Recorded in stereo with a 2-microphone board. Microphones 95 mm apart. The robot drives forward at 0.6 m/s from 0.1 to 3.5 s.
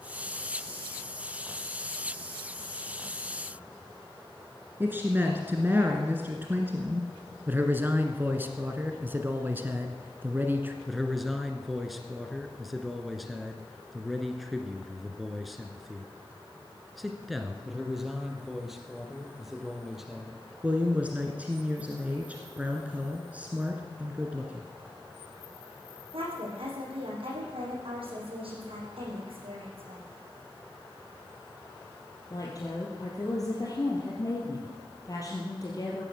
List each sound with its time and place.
4.8 s a woman speaking: 20° right (ahead or behind), 1.6 m
7.5 s a man speaking: 20° right (ahead or behind), 1.6 m
10.9 s a man speaking: centre (ahead or behind), 1.8 m
17.6 s a man speaking: centre (ahead or behind), 3 m
20.6 s a woman speaking: 15° right (ahead or behind), 1.6 m
26.1 s a woman speaking: 75° right (ahead or behind), 7 m
32.3 s a woman speaking: 40° left (ahead or behind), 3 m